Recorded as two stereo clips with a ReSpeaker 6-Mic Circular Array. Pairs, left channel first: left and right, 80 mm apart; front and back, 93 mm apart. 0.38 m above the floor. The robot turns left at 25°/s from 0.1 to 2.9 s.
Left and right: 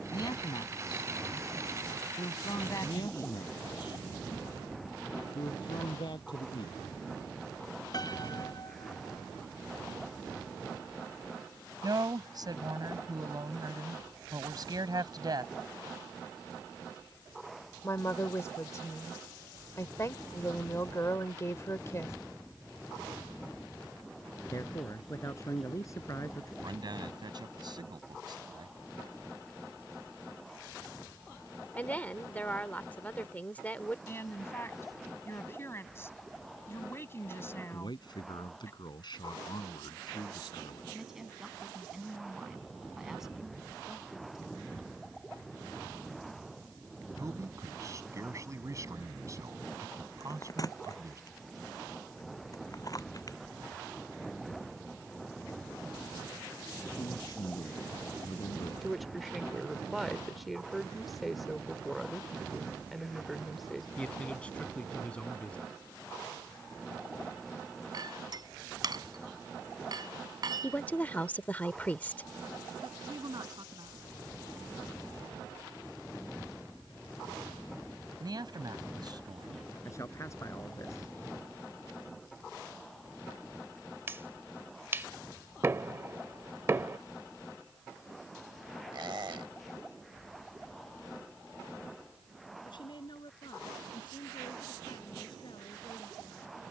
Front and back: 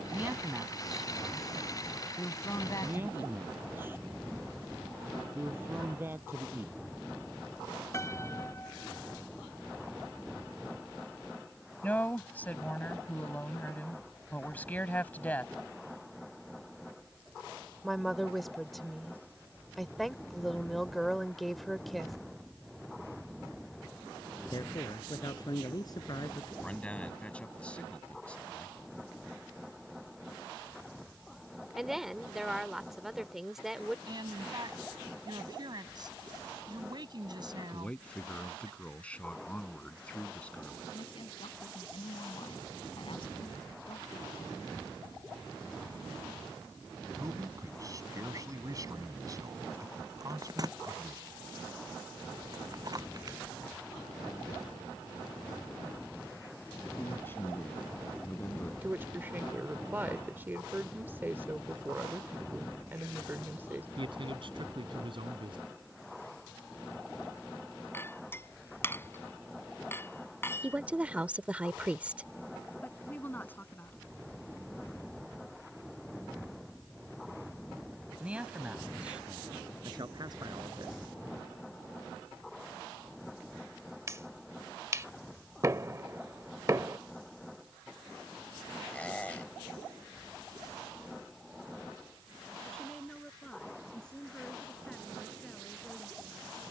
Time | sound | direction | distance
0.1 | a man speaking | 115° left | ?
2.8 | a man speaking | 115° left | ?
7.9 | a piano | 55° left | ?
11.8 | a woman speaking | 70° right | ?
17.8 | a woman speaking | 90° left | ?
24.5 | a man speaking | 45° left | ?
26.6 | a man speaking | 75° right | ?
31.8 | a woman speaking | 100° left | ?
34.1 | a woman speaking | 145° left | ?
37.7 | a man speaking | 75° left | ?
40.9 | a woman speaking | 5° right | ?
47.2 | a man speaking | 135° right | ?
50.2 | a bell | 135° left | ?
57.0 | a man speaking | 65° left | ?
58.8 | a woman speaking | straight behind | ?
64.0 | a man speaking | 165° left | ?
67.9 | a clink | 65° right | ?
70.6 | a woman speaking | 125° left | ?
72.8 | a woman speaking | 70° right | ?
78.2 | a man speaking | 105° right | ?
79.8 | a man speaking | 140° left | ?
84.1 | a finger snap | 135° right | ?
85.6 | knocking | 135° right | ?
88.9 | a squeak | 75° right | ?
92.6 | a woman speaking | 80° left | ?